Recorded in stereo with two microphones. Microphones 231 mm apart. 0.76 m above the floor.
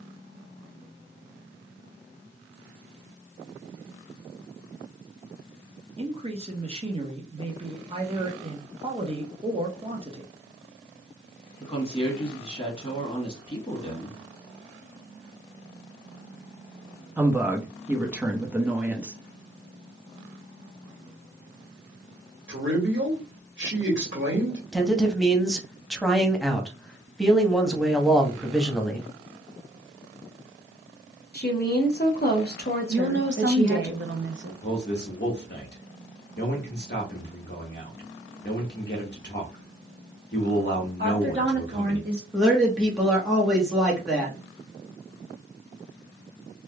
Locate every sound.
6.0 s a man speaking: 25° right (ahead or behind), 0.9 m
11.6 s a woman speaking: 25° left (ahead or behind), 1.7 m
17.2 s a woman speaking: 5° right (ahead or behind), 0.9 m
22.5 s a man speaking: 55° right (ahead or behind), 1.6 m
24.7 s a man speaking: centre (ahead or behind), 0.9 m
31.3 s a woman speaking: 45° left (ahead or behind), 1.1 m
32.9 s a woman speaking: 55° right (ahead or behind), 0.7 m
34.6 s a man speaking: 50° left (ahead or behind), 1.5 m
41.0 s a woman speaking: 45° right (ahead or behind), 1.4 m
42.3 s a man speaking: centre (ahead or behind), 1.0 m